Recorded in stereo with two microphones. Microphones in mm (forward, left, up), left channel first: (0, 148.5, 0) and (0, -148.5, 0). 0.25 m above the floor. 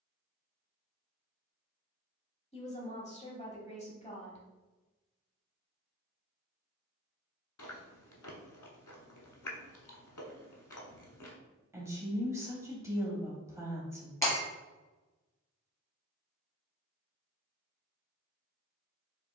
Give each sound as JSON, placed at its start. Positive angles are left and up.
{"t": 2.5, "sound": "a woman speaking", "side_deg": 20, "distance_m": 1.0}
{"t": 7.6, "sound": "chewing", "side_deg": 80, "distance_m": 0.8}
{"t": 11.7, "sound": "a woman speaking", "side_deg": -10, "distance_m": 1.0}
{"t": 14.2, "sound": "breaking glass", "side_deg": 10, "distance_m": 1.8}